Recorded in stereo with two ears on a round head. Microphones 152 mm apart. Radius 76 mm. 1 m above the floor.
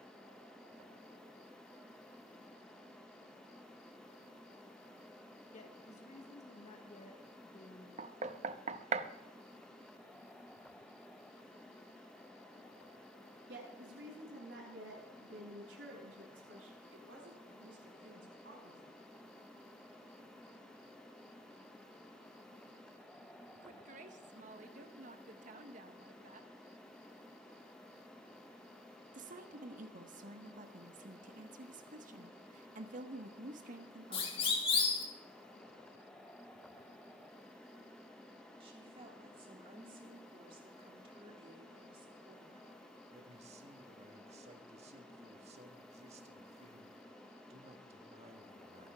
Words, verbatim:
Yet these reasons have not yet been matured into expression. It wasn't Mister King's policy. Good gracious, Molly, don't knock the town down like that. The sight of an eagle soaring above him seemed to answer his question and fill him with new strength and confidence. She felt that some unseen force had come toward him across the water. Let me see that I am subtly seeking of some existing thing. Do not deny me.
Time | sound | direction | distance
5.5 | a woman speaking | 40° left (ahead or behind) | 1.4 m
8.0 | knocking | 40° right (ahead or behind) | 0.6 m
13.5 | a woman speaking | 80° right | 8.5 m
16.9 | a woman speaking | 85° right | 9 m
23.6 | a woman speaking | 45° right (ahead or behind) | 1.1 m
29.1 | a woman speaking | 50° right (ahead or behind) | 1.4 m
34.1 | a siren | 30° left (ahead or behind) | 2.5 m
38.6 | a woman speaking | 35° right (ahead or behind) | 3 m
43.1 | a man speaking | 40° right (ahead or behind) | 1.5 m